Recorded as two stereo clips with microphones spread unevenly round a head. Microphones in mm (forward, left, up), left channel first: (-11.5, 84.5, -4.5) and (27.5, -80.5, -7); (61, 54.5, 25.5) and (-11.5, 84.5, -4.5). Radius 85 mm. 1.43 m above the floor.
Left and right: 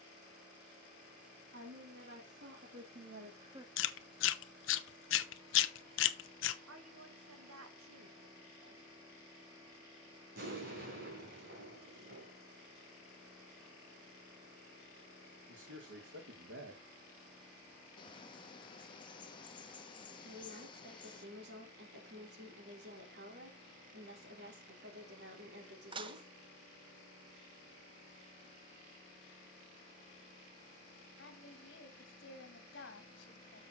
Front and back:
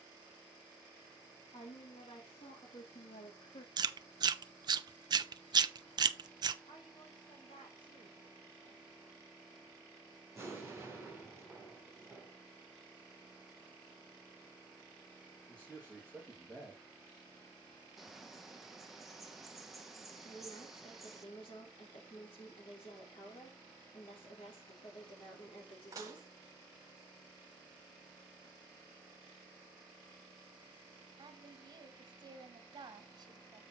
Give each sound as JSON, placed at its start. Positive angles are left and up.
{"t": 1.5, "sound": "a woman speaking", "azimuth_deg": -55, "distance_m": 3.5}
{"t": 3.8, "sound": "chewing", "azimuth_deg": 120, "distance_m": 0.7}
{"t": 6.7, "sound": "a woman speaking", "azimuth_deg": -75, "distance_m": 1.6}
{"t": 10.3, "sound": "an explosion", "azimuth_deg": -110, "distance_m": 3.5}
{"t": 15.5, "sound": "a man speaking", "azimuth_deg": -105, "distance_m": 1.6}
{"t": 18.0, "sound": "a bird", "azimuth_deg": 50, "distance_m": 0.9}
{"t": 20.2, "sound": "a woman speaking", "azimuth_deg": -50, "distance_m": 3.0}
{"t": 25.9, "sound": "dishes clattering", "azimuth_deg": -130, "distance_m": 0.7}
{"t": 31.2, "sound": "a woman speaking", "azimuth_deg": 130, "distance_m": 1.8}